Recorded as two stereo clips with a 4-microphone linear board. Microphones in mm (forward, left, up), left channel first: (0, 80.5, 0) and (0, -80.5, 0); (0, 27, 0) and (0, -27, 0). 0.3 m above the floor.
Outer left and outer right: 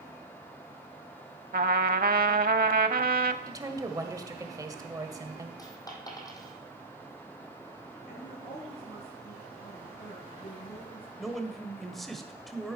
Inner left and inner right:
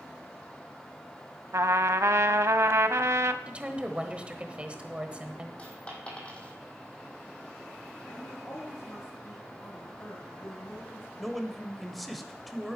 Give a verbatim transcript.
You turned your wonder-stricken face towards him and no one can insist too early.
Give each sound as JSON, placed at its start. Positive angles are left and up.
{"t": 1.5, "sound": "a trumpet", "side_deg": -65, "distance_m": 0.5}
{"t": 3.5, "sound": "a woman speaking", "side_deg": -25, "distance_m": 1.1}
{"t": 5.6, "sound": "a dropped coin", "side_deg": 25, "distance_m": 2.0}
{"t": 8.1, "sound": "a woman speaking", "side_deg": 65, "distance_m": 5.5}
{"t": 11.2, "sound": "a man speaking", "side_deg": 0, "distance_m": 1.0}